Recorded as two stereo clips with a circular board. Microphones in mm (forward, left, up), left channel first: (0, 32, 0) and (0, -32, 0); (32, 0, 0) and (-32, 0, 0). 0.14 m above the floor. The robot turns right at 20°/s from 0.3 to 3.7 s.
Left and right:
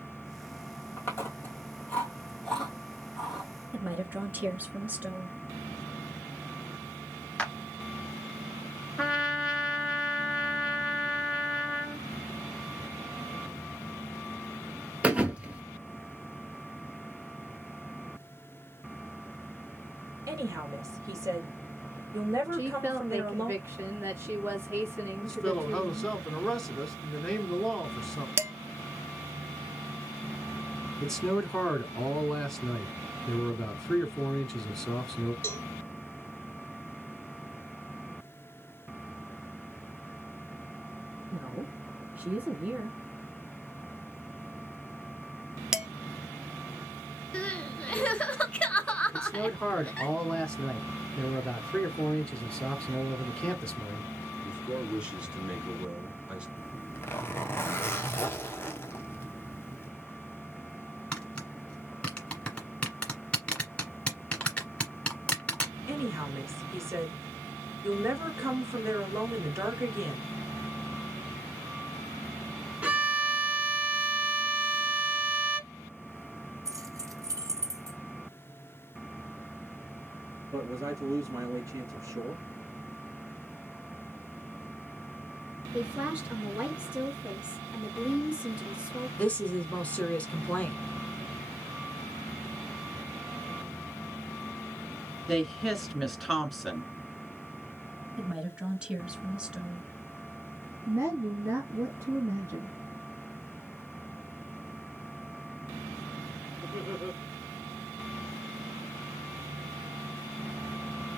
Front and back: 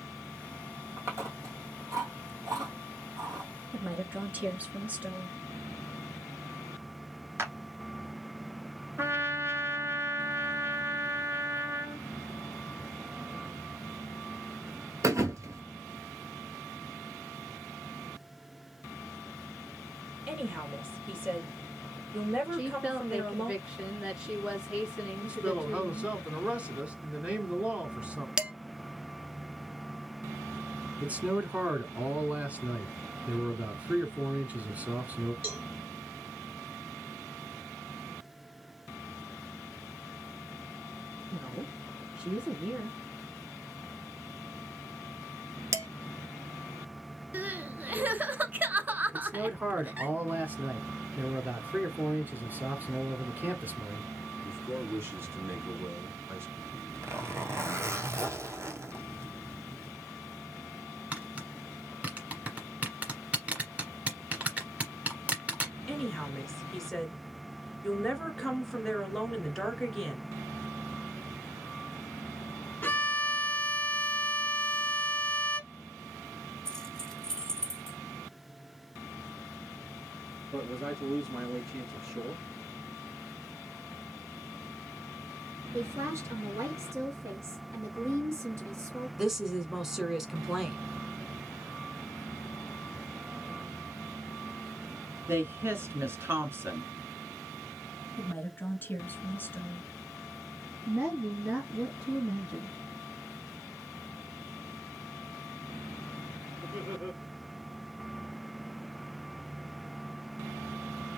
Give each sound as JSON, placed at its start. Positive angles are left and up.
{"t": 1.0, "sound": "chewing", "azimuth_deg": 140, "distance_m": 2.5}
{"t": 3.7, "sound": "a woman speaking", "azimuth_deg": -130, "distance_m": 1.5}
{"t": 7.4, "sound": "a clap", "azimuth_deg": 160, "distance_m": 1.2}
{"t": 9.0, "sound": "a trumpet", "azimuth_deg": -170, "distance_m": 1.3}
{"t": 15.0, "sound": "a thud", "azimuth_deg": -155, "distance_m": 1.2}
{"t": 20.3, "sound": "a woman speaking", "azimuth_deg": -115, "distance_m": 2.5}
{"t": 22.5, "sound": "a woman speaking", "azimuth_deg": -110, "distance_m": 2.0}
{"t": 25.2, "sound": "a man speaking", "azimuth_deg": 155, "distance_m": 1.2}
{"t": 28.4, "sound": "dishes clattering", "azimuth_deg": -110, "distance_m": 1.2}
{"t": 31.0, "sound": "a man speaking", "azimuth_deg": 160, "distance_m": 1.2}
{"t": 35.4, "sound": "a cowbell", "azimuth_deg": 130, "distance_m": 2.5}
{"t": 41.3, "sound": "a woman speaking", "azimuth_deg": -120, "distance_m": 1.2}
{"t": 45.7, "sound": "dishes clattering", "azimuth_deg": -165, "distance_m": 1.3}
{"t": 47.3, "sound": "crying", "azimuth_deg": 145, "distance_m": 0.7}
{"t": 49.1, "sound": "a man speaking", "azimuth_deg": 150, "distance_m": 1.4}
{"t": 54.5, "sound": "a man speaking", "azimuth_deg": -155, "distance_m": 1.9}
{"t": 56.6, "sound": "a zipper", "azimuth_deg": 145, "distance_m": 1.0}
{"t": 61.1, "sound": "tapping", "azimuth_deg": 145, "distance_m": 1.6}
{"t": 65.9, "sound": "a woman speaking", "azimuth_deg": -80, "distance_m": 1.9}
{"t": 72.8, "sound": "a violin", "azimuth_deg": -35, "distance_m": 0.6}
{"t": 76.7, "sound": "keys jangling", "azimuth_deg": -80, "distance_m": 1.6}
{"t": 80.5, "sound": "a man speaking", "azimuth_deg": -105, "distance_m": 2.5}
{"t": 85.7, "sound": "a woman speaking", "azimuth_deg": -155, "distance_m": 2.0}
{"t": 89.2, "sound": "a woman speaking", "azimuth_deg": 105, "distance_m": 1.1}
{"t": 95.3, "sound": "a woman speaking", "azimuth_deg": 175, "distance_m": 1.3}
{"t": 98.2, "sound": "a woman speaking", "azimuth_deg": -25, "distance_m": 1.3}
{"t": 100.9, "sound": "a woman speaking", "azimuth_deg": -120, "distance_m": 1.6}
{"t": 106.6, "sound": "laughter", "azimuth_deg": -125, "distance_m": 2.5}